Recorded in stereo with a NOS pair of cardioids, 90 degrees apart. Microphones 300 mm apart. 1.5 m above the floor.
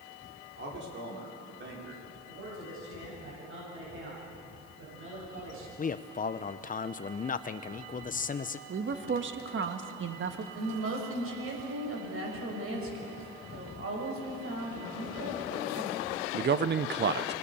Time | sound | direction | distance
0.6 | a man speaking | 40° right | 4.5 m
2.3 | a man speaking | 45° right | 9 m
5.8 | a man speaking | 30° left | 0.7 m
8.7 | a woman speaking | 40° right | 1.7 m
10.5 | a woman speaking | 45° right | 7 m
16.3 | a man speaking | 35° right | 0.8 m